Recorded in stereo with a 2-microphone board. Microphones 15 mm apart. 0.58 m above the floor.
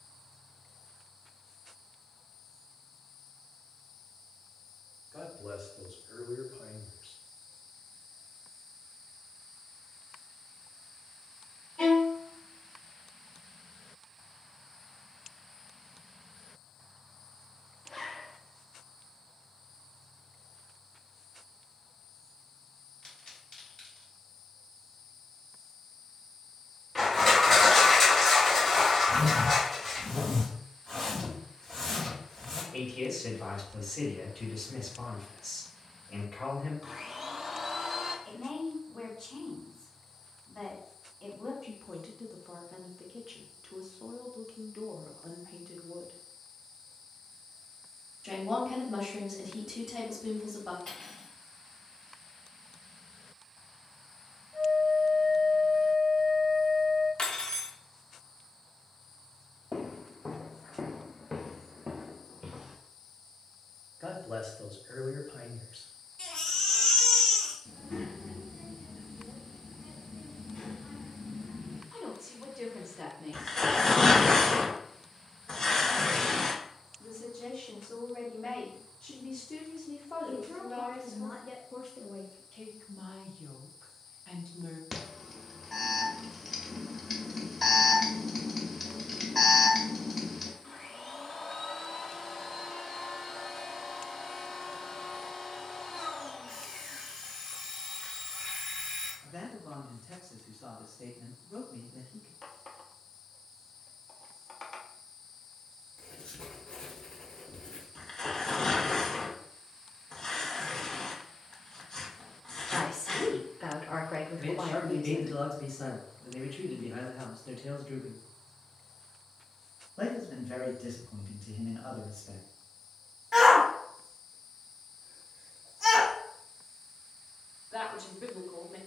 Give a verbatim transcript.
God bless those earlier pioneers. A T S advised Placidia to dismiss Boniface and call him... It may wear chains, but it looked... She pointed to the far end of the kitchen, to a soiled-looking door of unpainted wood. Drain one can of mushrooms and heat two tablespoonfuls of butter. God bless those earlier pioneers. I don't see what difference that makes. The suggestion's already made. Should be studiously followed. The girl has not yet forced their way. Take my yoke and learn. Vanderbond in Texas, who saw this statement, wrote me that he could... I see. About Arkwright with the wire. Sharply bade the dogs be silent. When they retreated behind the house, their tails drooping. Life has been very disappointing to him in other respects. That which is biblical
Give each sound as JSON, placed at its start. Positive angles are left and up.
{"t": 5.1, "sound": "a man speaking", "side_deg": -20, "distance_m": 1.3}
{"t": 11.8, "sound": "a violin", "side_deg": 75, "distance_m": 0.6}
{"t": 17.9, "sound": "a zipper", "side_deg": 15, "distance_m": 0.6}
{"t": 23.0, "sound": "a pop", "side_deg": 60, "distance_m": 1.7}
{"t": 26.9, "sound": "crushing", "side_deg": 15, "distance_m": 1.6}
{"t": 29.1, "sound": "a whoosh", "side_deg": 20, "distance_m": 1.9}
{"t": 32.7, "sound": "a man speaking", "side_deg": 15, "distance_m": 1.8}
{"t": 36.8, "sound": "a blender", "side_deg": -25, "distance_m": 1.1}
{"t": 38.2, "sound": "a woman speaking", "side_deg": 40, "distance_m": 1.8}
{"t": 41.6, "sound": "a woman speaking", "side_deg": -30, "distance_m": 0.6}
{"t": 48.2, "sound": "a woman speaking", "side_deg": -25, "distance_m": 1.3}
{"t": 50.9, "sound": "cutlery clinking", "side_deg": 35, "distance_m": 1.6}
{"t": 54.5, "sound": "a flute", "side_deg": -10, "distance_m": 1.0}
{"t": 57.2, "sound": "cutlery clinking", "side_deg": 65, "distance_m": 0.6}
{"t": 59.7, "sound": "footsteps", "side_deg": 60, "distance_m": 1.0}
{"t": 64.0, "sound": "a man speaking", "side_deg": 25, "distance_m": 0.9}
{"t": 66.2, "sound": "a baby crying", "side_deg": 75, "distance_m": 0.7}
{"t": 67.7, "sound": "a child speaking", "side_deg": 70, "distance_m": 1.2}
{"t": 71.9, "sound": "a woman speaking", "side_deg": -25, "distance_m": 1.0}
{"t": 73.3, "sound": "tearing paper", "side_deg": 35, "distance_m": 0.7}
{"t": 77.0, "sound": "a woman speaking", "side_deg": 50, "distance_m": 0.9}
{"t": 80.3, "sound": "a woman speaking", "side_deg": 10, "distance_m": 0.7}
{"t": 82.5, "sound": "a woman speaking", "side_deg": 55, "distance_m": 1.0}
{"t": 84.9, "sound": "an alarm", "side_deg": -5, "distance_m": 0.6}
{"t": 90.6, "sound": "a blender", "side_deg": 30, "distance_m": 0.8}
{"t": 96.5, "sound": "an alarm clock", "side_deg": 60, "distance_m": 1.4}
{"t": 99.2, "sound": "a man speaking", "side_deg": 30, "distance_m": 1.4}
{"t": 102.4, "sound": "a running tap", "side_deg": 20, "distance_m": 0.5}
{"t": 106.0, "sound": "writing", "side_deg": 80, "distance_m": 0.6}
{"t": 108.0, "sound": "tearing paper", "side_deg": 35, "distance_m": 0.6}
{"t": 112.7, "sound": "a woman speaking", "side_deg": 15, "distance_m": 1.3}
{"t": 114.4, "sound": "a man speaking", "side_deg": 25, "distance_m": 1.1}
{"t": 120.0, "sound": "a man speaking", "side_deg": 65, "distance_m": 1.5}
{"t": 123.3, "sound": "a shout", "side_deg": -20, "distance_m": 0.8}
{"t": 127.7, "sound": "a woman speaking", "side_deg": -10, "distance_m": 1.0}